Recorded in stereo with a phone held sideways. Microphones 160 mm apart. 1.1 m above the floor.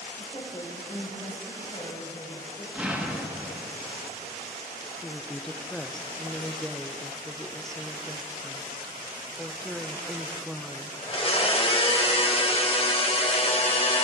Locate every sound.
0.2 s a woman speaking: 35° left (ahead or behind), 3.5 m
2.8 s an explosion: 10° right (ahead or behind), 1.6 m
5.0 s a woman speaking: centre (ahead or behind), 0.5 m
11.0 s a blender: 35° left (ahead or behind), 1.1 m